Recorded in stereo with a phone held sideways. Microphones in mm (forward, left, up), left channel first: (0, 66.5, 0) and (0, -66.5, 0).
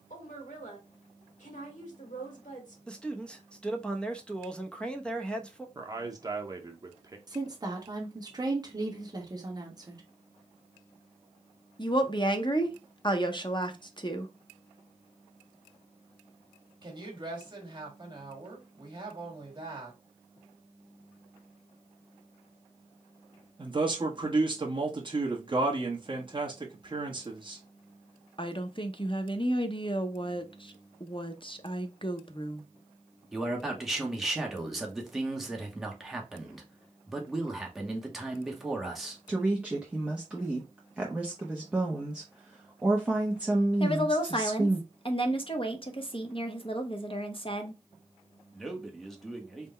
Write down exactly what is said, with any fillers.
Oh, Marilla, can I use the rosebuds? The students stood upon their stools and craned their heads for... Her eyes dilated with pain. Since that, I am constrained to leave his letters unanswered. You won't be angry? Alyosha laughed too. Can you dress in half an hour? We have only that. And thus were produced a multitude of gaudy and fantastic appearances. I don't think you have any idea what... what I go through. You are about to show me shadows of the things that have not happened, but will happen in the time before us. To reach it, he must leap, at risk of his bones, or find some means. There was a little silence, swing. And then Mister Waite took a seat near his little visitor and said, Nobody is doing anything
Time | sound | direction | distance
0.1 | a woman speaking | 75° left (ahead or behind) | 1.6 m
2.9 | a man speaking | 5° left (ahead or behind) | 0.7 m
5.8 | a man speaking | 30° right (ahead or behind) | 0.6 m
7.3 | a woman speaking | 30° right (ahead or behind) | 1.3 m
11.8 | a woman speaking | 35° left (ahead or behind) | 0.6 m
16.8 | a woman speaking | 35° right (ahead or behind) | 1.8 m
23.6 | a man speaking | 40° right (ahead or behind) | 1.2 m
28.4 | a woman speaking | 40° left (ahead or behind) | 0.5 m
33.3 | a man speaking | centre (ahead or behind) | 1.0 m
39.3 | a woman speaking | 10° right (ahead or behind) | 0.7 m
43.8 | a woman speaking | 45° left (ahead or behind) | 0.7 m
48.5 | a man speaking | centre (ahead or behind) | 1.0 m